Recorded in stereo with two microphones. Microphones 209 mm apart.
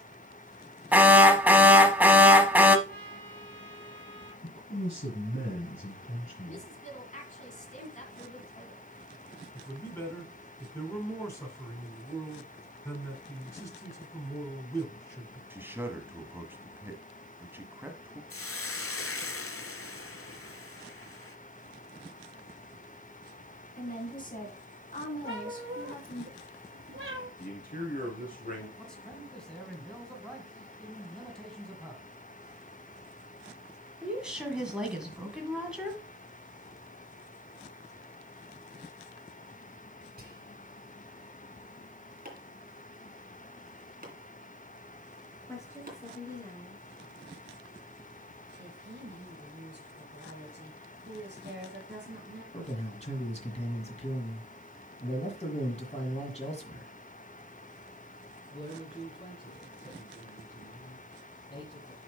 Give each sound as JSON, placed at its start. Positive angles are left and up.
{"t": 0.9, "sound": "an alarm", "side_deg": -5, "distance_m": 0.8}
{"t": 2.9, "sound": "a trumpet", "side_deg": 50, "distance_m": 4.5}
{"t": 4.4, "sound": "a man speaking", "side_deg": 45, "distance_m": 2.5}
{"t": 6.5, "sound": "a woman speaking", "side_deg": 35, "distance_m": 1.5}
{"t": 9.5, "sound": "a man speaking", "side_deg": 10, "distance_m": 1.6}
{"t": 15.5, "sound": "a man speaking", "side_deg": -10, "distance_m": 1.0}
{"t": 18.3, "sound": "a hiss", "side_deg": 85, "distance_m": 0.5}
{"t": 23.8, "sound": "a woman speaking", "side_deg": 40, "distance_m": 2.5}
{"t": 25.2, "sound": "a cat meowing", "side_deg": -70, "distance_m": 2.0}
{"t": 27.4, "sound": "a man speaking", "side_deg": 40, "distance_m": 3.5}
{"t": 28.8, "sound": "a man speaking", "side_deg": 5, "distance_m": 1.8}
{"t": 34.0, "sound": "a woman speaking", "side_deg": -5, "distance_m": 1.7}
{"t": 40.2, "sound": "whispering", "side_deg": -45, "distance_m": 2.0}
{"t": 42.2, "sound": "chopping", "side_deg": -45, "distance_m": 2.5}
{"t": 45.5, "sound": "a woman speaking", "side_deg": 15, "distance_m": 2.5}
{"t": 48.6, "sound": "a woman speaking", "side_deg": -50, "distance_m": 3.0}
{"t": 52.5, "sound": "a man speaking", "side_deg": 30, "distance_m": 1.7}
{"t": 58.5, "sound": "a man speaking", "side_deg": 25, "distance_m": 3.0}